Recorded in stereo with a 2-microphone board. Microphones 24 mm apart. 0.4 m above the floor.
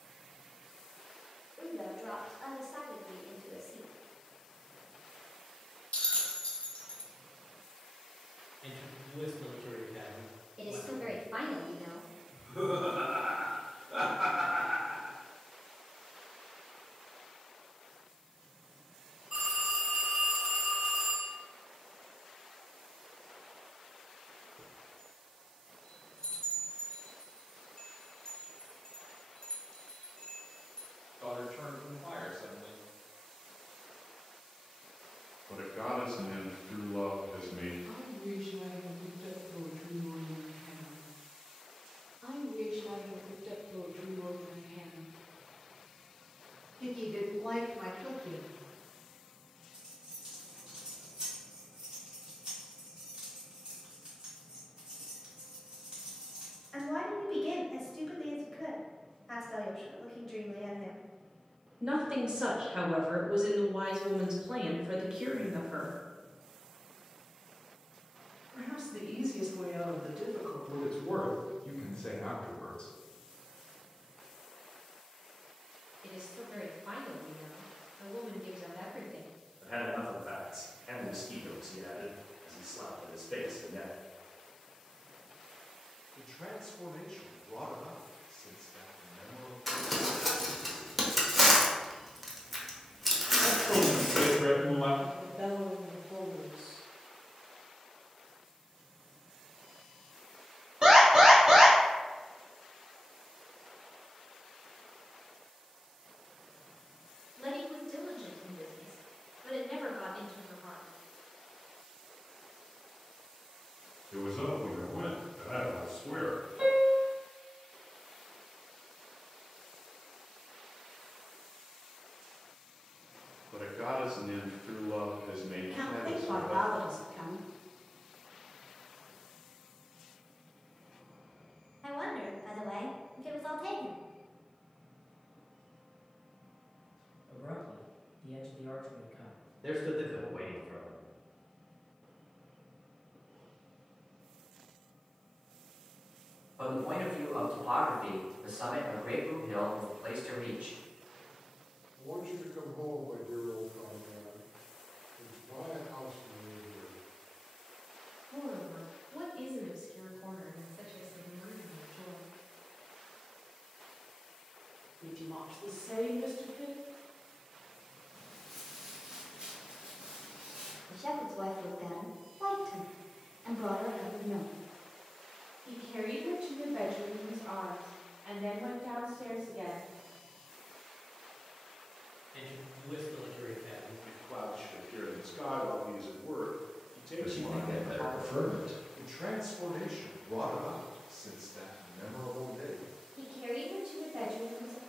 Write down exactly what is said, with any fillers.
Window dropped undecidedly into a seat. Enter U S military academy. It is still very final, you know. Daughter turned from fire suddenly. But a goddess in him through love has made. I wish I had picked up poetry on my hand. I wish I had picked up poetry on my hand. Vicky didn't like my cooking. And why didn't you begin as stupidly as you could? Asked Alyosha, looking dreamily at him. Nothing such, however, was in the wise woman's plan for the curing of her. Perhaps the easiest way out of the difficult. For what it's worth, you can say afterwards. It is still very final, you know. A woman gives up everything. I've had enough of facts and mosquitoes, he added, as he slapped at his face and neck. The transformation brought about since that memorable. Bellowing boulders. Letty was diligent in business, but it never got into her heart. It was up when it went, that I'll swear. But a goddess nymph through love has made. Can't think my balance come. I wonder, by the way, if it was all taken. Abruptly, the edge of the archway cut. There stood the couple waiting for him. From the point of view of topography, the summit of Great Blue Hill was the place to reach. I want you to come home, my dear old comrade. There's buy a house for me here. Moreover, what is an obscure corner in such a submersion of joy? Pretty much the same, Mister Pitt. The shepherd's wife looked at him, liked him, and brought her a cup of milk. He carried her to the bedroom in his arms, and then went downstairs again. Enter U S military academy. Clouds should appear in the sky while he is at work. He takes one and better preferment. The transformation brought about since that memorable day. He carried her to the bedroom in his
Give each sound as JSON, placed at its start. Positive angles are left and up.
{"t": 1.6, "sound": "a woman speaking", "side_deg": 5, "distance_m": 0.9}
{"t": 5.9, "sound": "a bell", "side_deg": 60, "distance_m": 0.6}
{"t": 8.6, "sound": "a man speaking", "side_deg": 0, "distance_m": 0.8}
{"t": 10.6, "sound": "a woman speaking", "side_deg": -35, "distance_m": 1.0}
{"t": 12.3, "sound": "laughter", "side_deg": -5, "distance_m": 1.2}
{"t": 19.3, "sound": "a phone ringing", "side_deg": -25, "distance_m": 1.1}
{"t": 24.6, "sound": "a chime", "side_deg": 25, "distance_m": 1.0}
{"t": 31.2, "sound": "a man speaking", "side_deg": -5, "distance_m": 1.9}
{"t": 35.5, "sound": "a man speaking", "side_deg": 35, "distance_m": 1.2}
{"t": 37.9, "sound": "a woman speaking", "side_deg": -5, "distance_m": 1.6}
{"t": 42.2, "sound": "a woman speaking", "side_deg": -30, "distance_m": 1.3}
{"t": 46.8, "sound": "a woman speaking", "side_deg": -15, "distance_m": 1.4}
{"t": 49.7, "sound": "keys jangling", "side_deg": -35, "distance_m": 1.7}
{"t": 56.7, "sound": "a woman speaking", "side_deg": 5, "distance_m": 1.4}
{"t": 61.8, "sound": "a woman speaking", "side_deg": -35, "distance_m": 0.9}
{"t": 68.5, "sound": "a woman speaking", "side_deg": -55, "distance_m": 1.9}
{"t": 70.7, "sound": "a man speaking", "side_deg": 45, "distance_m": 1.1}
{"t": 76.0, "sound": "a woman speaking", "side_deg": -35, "distance_m": 1.0}
{"t": 79.6, "sound": "a man speaking", "side_deg": -10, "distance_m": 1.0}
{"t": 86.2, "sound": "a man speaking", "side_deg": 5, "distance_m": 1.3}
{"t": 89.7, "sound": "crumpling", "side_deg": 0, "distance_m": 0.7}
{"t": 93.4, "sound": "a man speaking", "side_deg": 25, "distance_m": 1.0}
{"t": 95.0, "sound": "a woman speaking", "side_deg": -50, "distance_m": 1.8}
{"t": 100.8, "sound": "an alarm", "side_deg": -30, "distance_m": 1.3}
{"t": 107.4, "sound": "a woman speaking", "side_deg": 15, "distance_m": 1.2}
{"t": 114.1, "sound": "a man speaking", "side_deg": 30, "distance_m": 1.6}
{"t": 116.6, "sound": "a piano", "side_deg": -75, "distance_m": 1.8}
{"t": 123.5, "sound": "a man speaking", "side_deg": -35, "distance_m": 0.9}
{"t": 125.7, "sound": "a woman speaking", "side_deg": -50, "distance_m": 1.8}
{"t": 131.8, "sound": "a woman speaking", "side_deg": 10, "distance_m": 0.9}
{"t": 137.3, "sound": "a man speaking", "side_deg": 20, "distance_m": 1.2}
{"t": 139.6, "sound": "a man speaking", "side_deg": -10, "distance_m": 0.9}
{"t": 146.6, "sound": "a man speaking", "side_deg": -50, "distance_m": 2.0}
{"t": 152.0, "sound": "a man speaking", "side_deg": -20, "distance_m": 1.3}
{"t": 158.3, "sound": "a woman speaking", "side_deg": -30, "distance_m": 1.2}
{"t": 165.0, "sound": "a woman speaking", "side_deg": -5, "distance_m": 1.3}
{"t": 168.1, "sound": "footsteps", "side_deg": 15, "distance_m": 1.1}
{"t": 170.9, "sound": "a woman speaking", "side_deg": -10, "distance_m": 1.1}
{"t": 175.7, "sound": "a woman speaking", "side_deg": -50, "distance_m": 1.7}
{"t": 182.3, "sound": "a man speaking", "side_deg": -40, "distance_m": 1.8}
{"t": 184.1, "sound": "a man speaking", "side_deg": 25, "distance_m": 0.8}
{"t": 187.2, "sound": "a man speaking", "side_deg": -25, "distance_m": 1.2}
{"t": 188.9, "sound": "a man speaking", "side_deg": 0, "distance_m": 1.6}
{"t": 193.2, "sound": "a woman speaking", "side_deg": -65, "distance_m": 1.7}